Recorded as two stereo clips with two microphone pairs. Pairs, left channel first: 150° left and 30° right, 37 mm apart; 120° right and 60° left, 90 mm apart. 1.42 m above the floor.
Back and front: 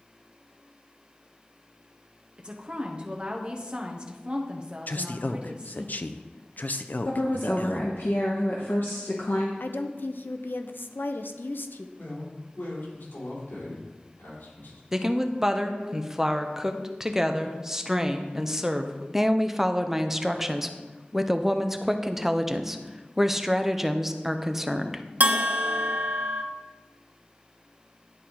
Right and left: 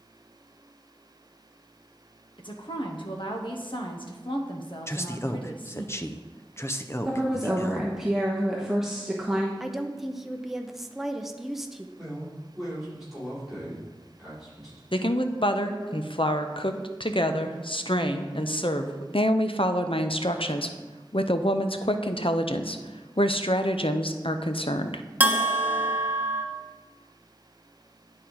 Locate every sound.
2.4 s a woman speaking: 95° right, 0.9 m
4.9 s a man speaking: 175° right, 0.5 m
7.0 s a woman speaking: 145° left, 0.9 m
9.6 s a woman speaking: 150° left, 0.6 m
12.0 s a man speaking: 145° left, 3.5 m
14.9 s a woman speaking: 110° right, 0.6 m
19.1 s a woman speaking: 115° right, 0.5 m
25.2 s a bell: 10° right, 1.4 m